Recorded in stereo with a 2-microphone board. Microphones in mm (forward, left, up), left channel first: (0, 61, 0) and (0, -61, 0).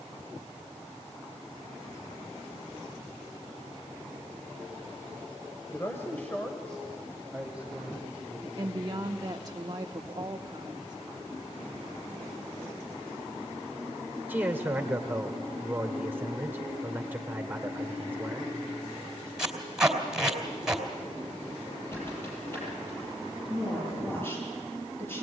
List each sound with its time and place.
5.7 s a man speaking: 25° left (ahead or behind), 2.0 m; by 8.6 s 20° right (ahead or behind), 3 m
8.6 s a woman speaking: 35° right (ahead or behind), 1.0 m
14.3 s a man speaking: 15° right (ahead or behind), 1.8 m
19.4 s tape being pulled: 5° right (ahead or behind), 2.5 m
21.9 s a squeak: 20° left (ahead or behind), 7.5 m
23.5 s a woman speaking: 20° left (ahead or behind), 9.5 m